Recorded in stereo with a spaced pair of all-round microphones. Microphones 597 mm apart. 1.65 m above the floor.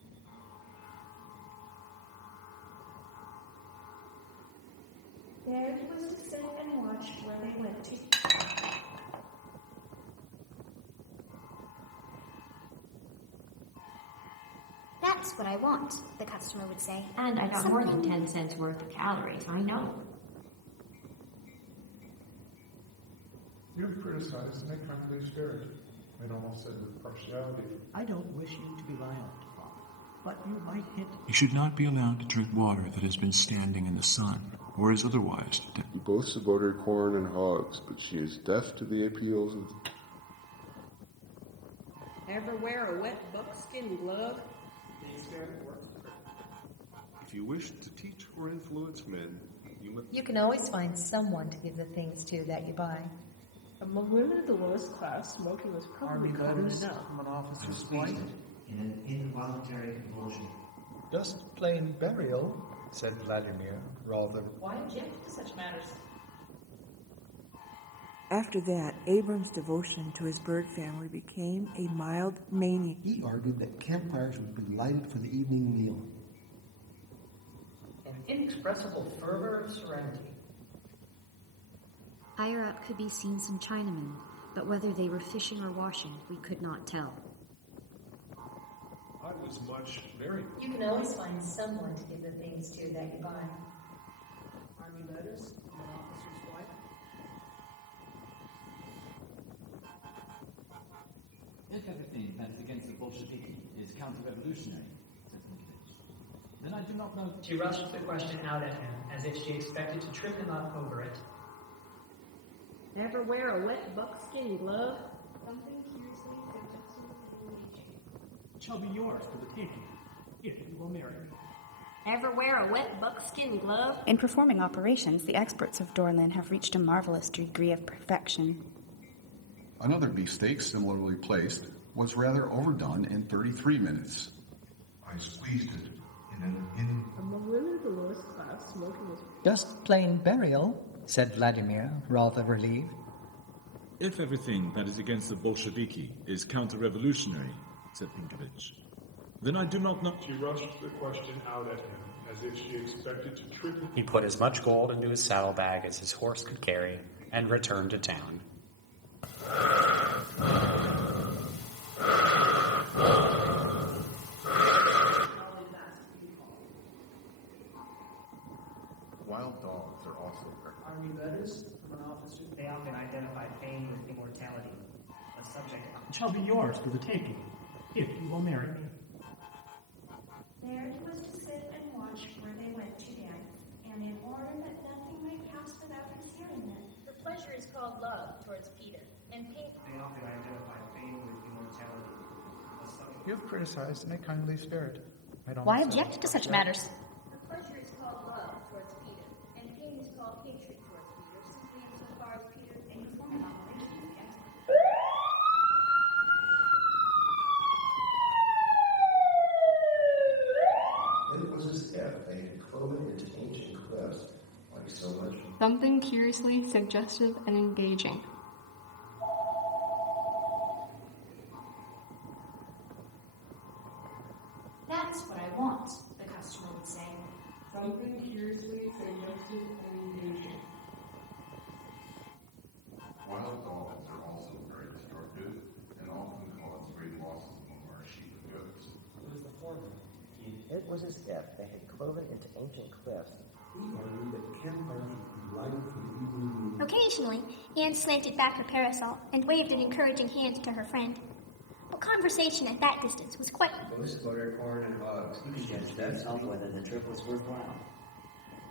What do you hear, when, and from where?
5.5 s a woman speaking: 80° right, 2.5 m
8.1 s dishes clattering: 40° right (ahead or behind), 0.8 m
15.0 s a woman speaking: 75° left (ahead or behind), 1.4 m
17.2 s a woman speaking: 30° right (ahead or behind), 1.8 m
23.8 s a man speaking: 80° right, 2.5 m
27.9 s a man speaking: 35° right (ahead or behind), 1.6 m
31.3 s a man speaking: 35° right (ahead or behind), 0.6 m
35.9 s a man speaking: 10° right (ahead or behind), 0.8 m
39.8 s a microwave: 40° right (ahead or behind), 0.8 m
42.3 s a woman speaking: 15° left (ahead or behind), 1.8 m
45.0 s a man speaking: 5° right (ahead or behind), 6 m
47.2 s a man speaking: 30° right (ahead or behind), 1.1 m
50.1 s a woman speaking: 55° left (ahead or behind), 1.2 m
53.8 s a woman speaking: 50° left (ahead or behind), 0.9 m
56.0 s a woman speaking: 40° right (ahead or behind), 1.7 m
57.6 s a man speaking: 25° right (ahead or behind), 9.5 m
61.1 s a man speaking: 60° right (ahead or behind), 1.2 m
64.6 s a woman speaking: 10° right (ahead or behind), 8 m
68.3 s a woman speaking: 5° right (ahead or behind), 0.5 m
73.0 s a man speaking: 45° right (ahead or behind), 1.1 m
78.0 s a man speaking: 75° right (ahead or behind), 3.5 m
82.4 s a woman speaking: 25° right (ahead or behind), 0.7 m
89.2 s a man speaking: 75° left (ahead or behind), 2.5 m
90.6 s a woman speaking: 65° right (ahead or behind), 5 m
94.8 s a woman speaking: centre (ahead or behind), 6.5 m
101.7 s a man speaking: 45° left (ahead or behind), 1.7 m
107.4 s a man speaking: 70° right (ahead or behind), 7 m
113.0 s a woman speaking: 20° right (ahead or behind), 1.0 m
115.5 s a woman speaking: 45° left (ahead or behind), 3 m
118.6 s a woman speaking: 30° left (ahead or behind), 2.0 m
122.0 s a woman speaking: 30° left (ahead or behind), 1.3 m
124.1 s a woman speaking: 55° left (ahead or behind), 0.5 m
129.8 s a man speaking: 45° right (ahead or behind), 1.0 m
135.0 s a man speaking: 45° left (ahead or behind), 6 m
137.2 s a woman speaking: 20° right (ahead or behind), 1.1 m
139.4 s a man speaking: 50° left (ahead or behind), 0.5 m
144.0 s a man speaking: 20° right (ahead or behind), 0.9 m
150.2 s a man speaking: 10° left (ahead or behind), 4.5 m
154.0 s a man speaking: 70° right (ahead or behind), 1.0 m
159.2 s breathing: 60° left (ahead or behind), 0.9 m
165.4 s a woman speaking: 50° right (ahead or behind), 3.5 m
169.2 s a man speaking: 70° left (ahead or behind), 1.8 m
170.8 s a woman speaking: 55° right (ahead or behind), 6 m
172.5 s a man speaking: 50° left (ahead or behind), 5 m
176.1 s a woman speaking: 40° left (ahead or behind), 1.2 m
180.6 s a woman speaking: 40° right (ahead or behind), 6.5 m
187.1 s a woman speaking: 55° right (ahead or behind), 2.5 m
189.8 s a man speaking: 45° right (ahead or behind), 8.5 m
193.2 s a man speaking: 65° left (ahead or behind), 1.1 m
195.7 s a woman speaking: 40° left (ahead or behind), 0.8 m
197.3 s a woman speaking: 15° left (ahead or behind), 5.5 m
202.9 s a woman speaking: 50° left (ahead or behind), 5.5 m
204.7 s a siren: 10° right (ahead or behind), 3.5 m; by 211.2 s 5° right (ahead or behind), 8 m
211.3 s a man speaking: 55° right (ahead or behind), 6.5 m
215.6 s a woman speaking: 40° left (ahead or behind), 0.8 m
219.0 s a phone ringing: 30° right (ahead or behind), 5 m
224.9 s a woman speaking: 45° right (ahead or behind), 6.5 m
227.7 s a woman speaking: 50° right (ahead or behind), 8.5 m
233.2 s a man speaking: 40° right (ahead or behind), 8.5 m
239.2 s a man speaking: 10° right (ahead or behind), 8 m
240.7 s a man speaking: 70° right (ahead or behind), 1.0 m
243.7 s a man speaking: 5° left (ahead or behind), 7 m
246.8 s a woman speaking: 40° left (ahead or behind), 1.0 m
253.8 s a man speaking: 65° right (ahead or behind), 6 m
255.4 s a man speaking: 5° left (ahead or behind), 6 m